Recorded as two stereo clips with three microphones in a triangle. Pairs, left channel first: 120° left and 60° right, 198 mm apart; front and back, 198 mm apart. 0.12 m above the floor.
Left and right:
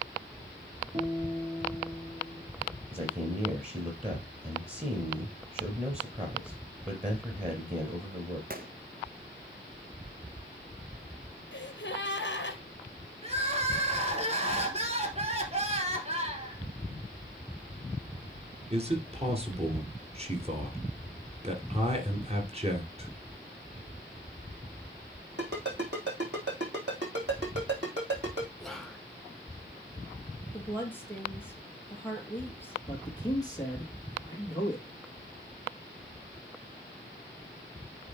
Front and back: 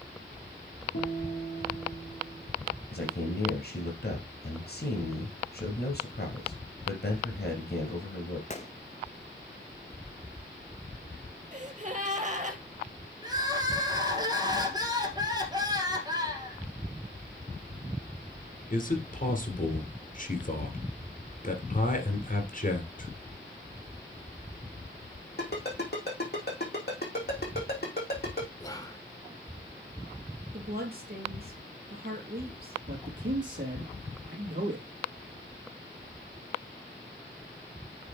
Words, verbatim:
As I came near, she looked up, and seeing me, showed no surprise, but bent her head again over her work. Is it possible, she thought, that I am abject? The blood stings, the heart leaps. But the king said, I know it.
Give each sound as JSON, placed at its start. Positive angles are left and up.
{"t": 0.9, "sound": "a guitar", "azimuth_deg": -5, "distance_m": 5.0}
{"t": 2.9, "sound": "a man speaking", "azimuth_deg": -10, "distance_m": 2.5}
{"t": 8.5, "sound": "a gunshot", "azimuth_deg": -40, "distance_m": 0.7}
{"t": 11.5, "sound": "a gasp", "azimuth_deg": 130, "distance_m": 1.2}
{"t": 13.2, "sound": "crying", "azimuth_deg": -115, "distance_m": 1.7}
{"t": 18.7, "sound": "a man speaking", "azimuth_deg": -15, "distance_m": 2.0}
{"t": 25.4, "sound": "a ringtone", "azimuth_deg": -35, "distance_m": 4.0}
{"t": 28.6, "sound": "whispering", "azimuth_deg": 35, "distance_m": 1.3}
{"t": 30.5, "sound": "a woman speaking", "azimuth_deg": -165, "distance_m": 3.0}
{"t": 32.9, "sound": "a man speaking", "azimuth_deg": -170, "distance_m": 3.0}